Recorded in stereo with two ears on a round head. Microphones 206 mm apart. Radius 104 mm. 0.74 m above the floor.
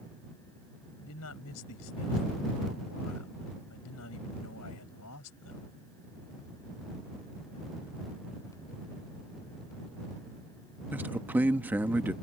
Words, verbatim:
I did not miss these things for a while. I did not even know I had lost them. Just a plain family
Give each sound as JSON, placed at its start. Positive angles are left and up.
{"t": 1.0, "sound": "a man speaking", "side_deg": 75}
{"t": 10.9, "sound": "a man speaking", "side_deg": -10}